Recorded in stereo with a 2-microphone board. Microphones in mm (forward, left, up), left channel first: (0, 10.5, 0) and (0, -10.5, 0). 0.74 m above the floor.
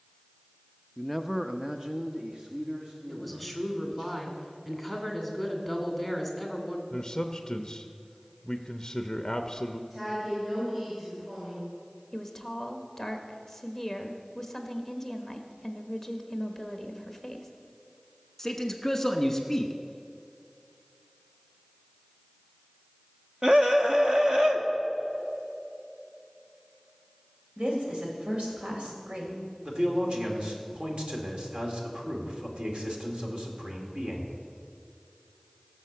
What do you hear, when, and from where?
1.0 s a man speaking: 5° left (ahead or behind), 0.5 m; by 4.1 s 55° right (ahead or behind), 2 m
3.1 s a woman speaking: 10° right (ahead or behind), 2 m
6.9 s a man speaking: 25° left (ahead or behind), 0.6 m
9.9 s a woman speaking: 35° right (ahead or behind), 5 m
12.1 s a woman speaking: 15° left (ahead or behind), 1.1 m
18.4 s a man speaking: 15° left (ahead or behind), 1.2 m
23.4 s a scream: 50° right (ahead or behind), 1.4 m
27.6 s a woman speaking: 75° right (ahead or behind), 3 m
29.6 s a man speaking: 60° right (ahead or behind), 2 m